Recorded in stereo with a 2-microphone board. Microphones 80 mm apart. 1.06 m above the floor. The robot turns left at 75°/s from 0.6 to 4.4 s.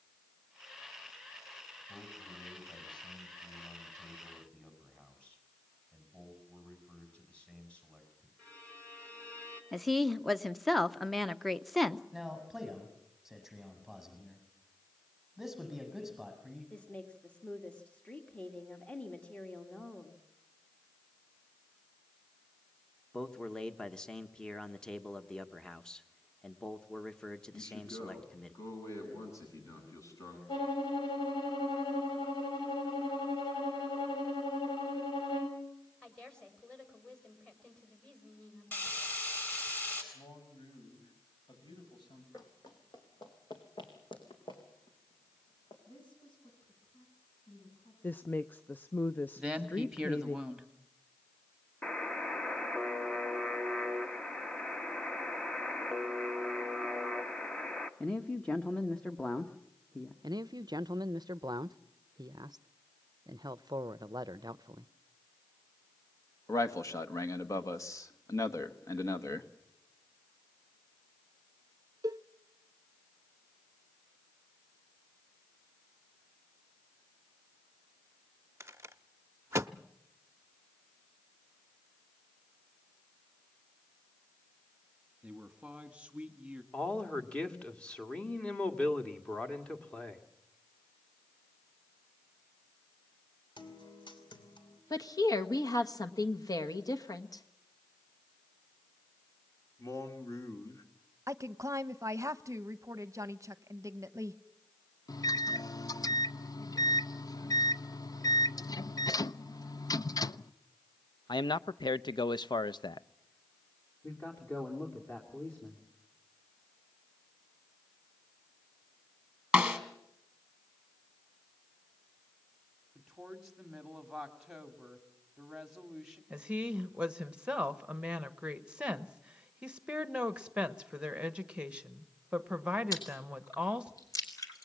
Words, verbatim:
Both were raised by the same three on the table of the upper house, and both were referred to the same select people. As he was himself a man of great sense. Now, Plato, said Tryon, pausing here, this would be a good spot for you. This makes the smoothest street paving of any material known. Both were laid by the same peer on the table of the upper house, and both were referred to the you same select committee. Go away at once if you don't feel strong. I dare say political wisdom crept into the reasoning of that. Moulin Rouge, a beautiful summer. This was what perplexed me. This makes the smoothest. Then he peered at the wound. Any of you gentlemen, Mister Blount? He, any of you gentlemen, Mister Blount? He asked, and held forward a letter doubtfully. A rifle shot rang out above us, another and another. They were five sweet years. All her gift of serene immobility brought into play. But here we have something very different. Moulin Rouge. I can climb if I have to, reported Johnny Chuck indignantly. I am not prepared to go as far as that. We've got to go and look at that policeman. Towards the middle of October, the resolution... As he was himself a man of great sense, he spared no expense for their education, but provided them with all...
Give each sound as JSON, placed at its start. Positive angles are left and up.
{"t": 1.9, "sound": "a man speaking", "azimuth_deg": -160, "distance_m": 6.0}
{"t": 8.4, "sound": "a violin", "side_deg": 20, "distance_m": 4.0}
{"t": 9.7, "sound": "a woman speaking", "side_deg": 0, "distance_m": 0.8}
{"t": 12.1, "sound": "a man speaking", "side_deg": -5, "distance_m": 7.5}
{"t": 16.7, "sound": "a woman speaking", "side_deg": 15, "distance_m": 2.0}
{"t": 23.1, "sound": "a man speaking", "side_deg": 10, "distance_m": 1.3}
{"t": 27.5, "sound": "a man speaking", "side_deg": 40, "distance_m": 9.0}
{"t": 30.5, "sound": "a violin", "side_deg": 75, "distance_m": 7.0}
{"t": 36.0, "sound": "a woman speaking", "side_deg": 10, "distance_m": 5.0}
{"t": 38.7, "sound": "frying", "side_deg": 25, "distance_m": 8.5}
{"t": 40.1, "sound": "a man speaking", "side_deg": 65, "distance_m": 8.0}
{"t": 42.3, "sound": "running footsteps", "side_deg": 50, "distance_m": 3.5}
{"t": 45.9, "sound": "a woman speaking", "side_deg": 75, "distance_m": 9.5}
{"t": 48.0, "sound": "a woman speaking", "side_deg": 25, "distance_m": 0.5}
{"t": 49.4, "sound": "a man speaking", "side_deg": -5, "distance_m": 2.0}
{"t": 51.8, "sound": "a buzzer", "side_deg": 10, "distance_m": 1.0}
{"t": 58.0, "sound": "a man speaking", "side_deg": 10, "distance_m": 1.1}
{"t": 60.2, "sound": "a man speaking", "side_deg": -55, "distance_m": 0.6}
{"t": 66.5, "sound": "a man speaking", "side_deg": 40, "distance_m": 1.5}
{"t": 72.0, "sound": "a cowbell", "side_deg": -45, "distance_m": 0.6}
{"t": 78.6, "sound": "a rattle", "side_deg": -35, "distance_m": 0.7}
{"t": 85.2, "sound": "a man speaking", "side_deg": -15, "distance_m": 2.0}
{"t": 86.7, "sound": "a man speaking", "side_deg": 15, "distance_m": 1.9}
{"t": 93.6, "sound": "a guitar", "side_deg": 80, "distance_m": 3.0}
{"t": 94.9, "sound": "a woman speaking", "side_deg": 50, "distance_m": 1.4}
{"t": 99.8, "sound": "a man speaking", "side_deg": 35, "distance_m": 2.5}
{"t": 101.3, "sound": "a woman speaking", "side_deg": -40, "distance_m": 0.9}
{"t": 105.1, "sound": "a microwave", "side_deg": 50, "distance_m": 0.6}
{"t": 111.3, "sound": "a man speaking", "side_deg": 65, "distance_m": 0.6}
{"t": 114.0, "sound": "a man speaking", "side_deg": 25, "distance_m": 3.0}
{"t": 119.5, "sound": "a snare drum", "side_deg": -10, "distance_m": 2.5}
{"t": 123.0, "sound": "a woman speaking", "side_deg": -5, "distance_m": 2.5}
{"t": 126.3, "sound": "a woman speaking", "side_deg": -15, "distance_m": 1.2}
{"t": 132.9, "sound": "chewing", "side_deg": 45, "distance_m": 4.5}